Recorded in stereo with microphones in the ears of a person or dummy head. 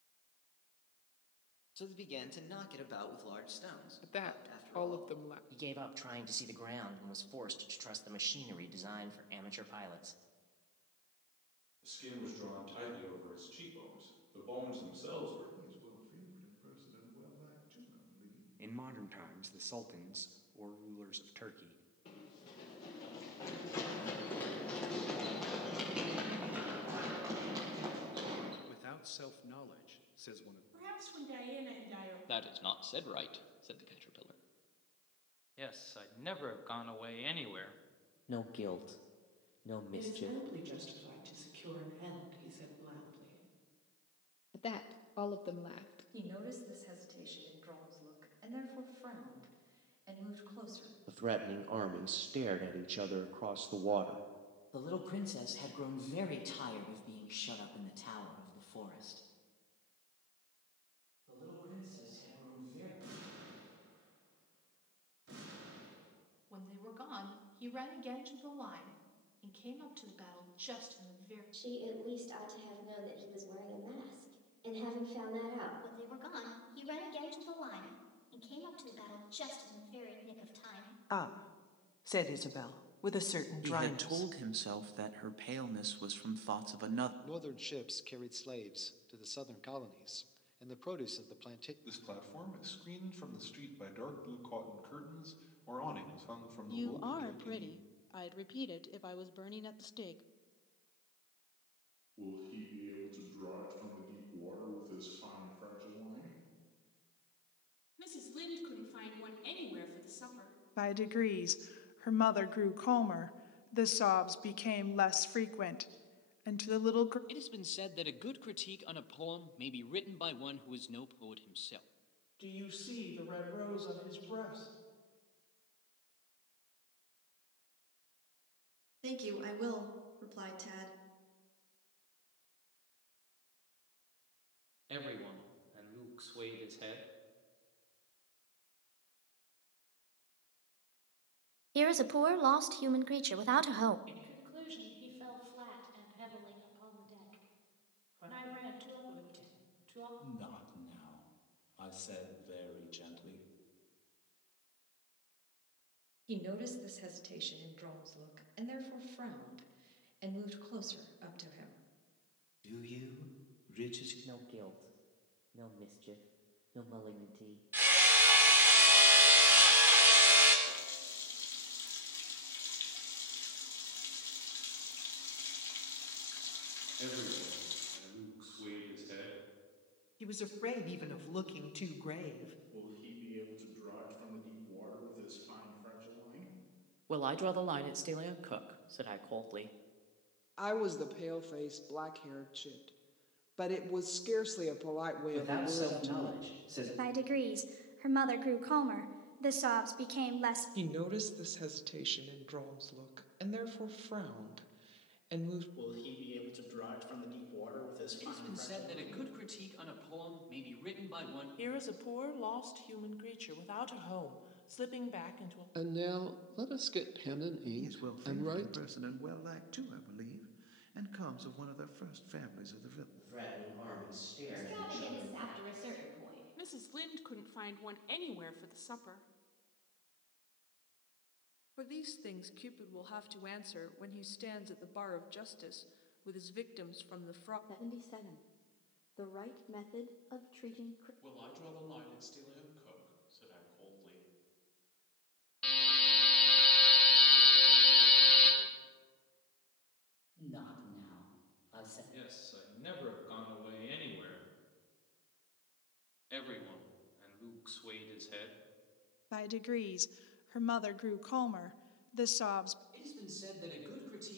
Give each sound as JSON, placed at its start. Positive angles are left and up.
{"t": 1.8, "sound": "a man speaking", "side_deg": 30, "distance_m": 1.1}
{"t": 4.0, "sound": "a woman speaking", "side_deg": 40, "distance_m": 0.5}
{"t": 5.5, "sound": "a man speaking", "side_deg": -20, "distance_m": 1.2}
{"t": 11.8, "sound": "a man speaking", "side_deg": -40, "distance_m": 9.0}
{"t": 15.6, "sound": "a man speaking", "side_deg": -40, "distance_m": 6.5}
{"t": 18.6, "sound": "a man speaking", "side_deg": -15, "distance_m": 0.9}
{"t": 22.1, "sound": "running footsteps", "side_deg": 30, "distance_m": 5.0}
{"t": 28.7, "sound": "a man speaking", "side_deg": 70, "distance_m": 1.2}
{"t": 30.7, "sound": "a woman speaking", "side_deg": -60, "distance_m": 3.5}
{"t": 32.3, "sound": "a man speaking", "side_deg": 35, "distance_m": 1.1}
{"t": 35.6, "sound": "a man speaking", "side_deg": 10, "distance_m": 0.8}
{"t": 38.3, "sound": "a man speaking", "side_deg": 40, "distance_m": 0.6}
{"t": 39.9, "sound": "a woman speaking", "side_deg": -55, "distance_m": 7.0}
{"t": 44.5, "sound": "a woman speaking", "side_deg": 35, "distance_m": 0.6}
{"t": 46.1, "sound": "a woman speaking", "side_deg": -20, "distance_m": 3.5}
{"t": 51.1, "sound": "a man speaking", "side_deg": -40, "distance_m": 0.7}
{"t": 54.7, "sound": "a man speaking", "side_deg": 50, "distance_m": 1.3}
{"t": 61.3, "sound": "a man speaking", "side_deg": -65, "distance_m": 7.5}
{"t": 63.0, "sound": "an explosion", "side_deg": -65, "distance_m": 6.0}
{"t": 66.5, "sound": "a woman speaking", "side_deg": -10, "distance_m": 3.0}
{"t": 71.5, "sound": "a woman speaking", "side_deg": -30, "distance_m": 6.0}
{"t": 75.8, "sound": "a woman speaking", "side_deg": 40, "distance_m": 4.5}
{"t": 81.1, "sound": "a woman speaking", "side_deg": 25, "distance_m": 0.7}
{"t": 83.6, "sound": "a man speaking", "side_deg": -60, "distance_m": 0.7}
{"t": 87.2, "sound": "a man speaking", "side_deg": 0, "distance_m": 0.6}
{"t": 91.8, "sound": "a man speaking", "side_deg": 5, "distance_m": 2.5}
{"t": 96.7, "sound": "a woman speaking", "side_deg": 20, "distance_m": 0.6}
{"t": 102.2, "sound": "a man speaking", "side_deg": -35, "distance_m": 3.5}
{"t": 108.0, "sound": "a woman speaking", "side_deg": 75, "distance_m": 4.0}
{"t": 110.8, "sound": "a woman speaking", "side_deg": 60, "distance_m": 0.5}
{"t": 117.3, "sound": "a man speaking", "side_deg": 35, "distance_m": 0.5}
{"t": 122.4, "sound": "a woman speaking", "side_deg": 35, "distance_m": 4.0}
{"t": 129.0, "sound": "a woman speaking", "side_deg": -70, "distance_m": 2.5}
{"t": 134.9, "sound": "a man speaking", "side_deg": -30, "distance_m": 1.3}
{"t": 141.8, "sound": "a woman speaking", "side_deg": -55, "distance_m": 0.5}
{"t": 144.1, "sound": "a woman speaking", "side_deg": -35, "distance_m": 3.5}
{"t": 150.2, "sound": "a man speaking", "side_deg": 40, "distance_m": 2.5}
{"t": 156.3, "sound": "a woman speaking", "side_deg": -55, "distance_m": 2.0}
{"t": 162.6, "sound": "a man speaking", "side_deg": 45, "distance_m": 1.8}
{"t": 164.2, "sound": "a man speaking", "side_deg": -30, "distance_m": 0.9}
{"t": 167.7, "sound": "hammering", "side_deg": -10, "distance_m": 2.0}
{"t": 170.7, "sound": "a running tap", "side_deg": 15, "distance_m": 2.0}
{"t": 177.0, "sound": "a man speaking", "side_deg": -55, "distance_m": 4.0}
{"t": 180.2, "sound": "a woman speaking", "side_deg": 40, "distance_m": 1.5}
{"t": 182.7, "sound": "a man speaking", "side_deg": -45, "distance_m": 7.5}
{"t": 187.1, "sound": "a woman speaking", "side_deg": -40, "distance_m": 0.7}
{"t": 190.6, "sound": "a woman speaking", "side_deg": 0, "distance_m": 0.8}
{"t": 195.3, "sound": "a man speaking", "side_deg": -20, "distance_m": 4.0}
{"t": 197.0, "sound": "a woman speaking", "side_deg": -50, "distance_m": 0.8}
{"t": 200.8, "sound": "a woman speaking", "side_deg": -35, "distance_m": 1.2}
{"t": 205.8, "sound": "a man speaking", "side_deg": 55, "distance_m": 4.0}
{"t": 208.2, "sound": "a man speaking", "side_deg": 0, "distance_m": 3.5}
{"t": 211.6, "sound": "a woman speaking", "side_deg": 45, "distance_m": 1.0}
{"t": 215.8, "sound": "a woman speaking", "side_deg": -25, "distance_m": 0.5}
{"t": 217.8, "sound": "a man speaking", "side_deg": -65, "distance_m": 1.0}
{"t": 223.2, "sound": "a man speaking", "side_deg": -20, "distance_m": 9.0}
{"t": 224.5, "sound": "a woman speaking", "side_deg": -35, "distance_m": 2.5}
{"t": 226.6, "sound": "a woman speaking", "side_deg": 20, "distance_m": 0.7}
{"t": 231.8, "sound": "a woman speaking", "side_deg": 50, "distance_m": 0.9}
{"t": 237.7, "sound": "a woman speaking", "side_deg": 30, "distance_m": 0.6}
{"t": 241.2, "sound": "a woman speaking", "side_deg": 0, "distance_m": 9.0}
{"t": 245.6, "sound": "a buzzer", "side_deg": 5, "distance_m": 5.5}
{"t": 250.4, "sound": "a man speaking", "side_deg": 15, "distance_m": 8.0}
{"t": 252.1, "sound": "a man speaking", "side_deg": 45, "distance_m": 2.5}
{"t": 256.3, "sound": "a man speaking", "side_deg": 5, "distance_m": 3.5}
{"t": 259.3, "sound": "a woman speaking", "side_deg": 70, "distance_m": 0.5}
{"t": 262.9, "sound": "a man speaking", "side_deg": -20, "distance_m": 6.5}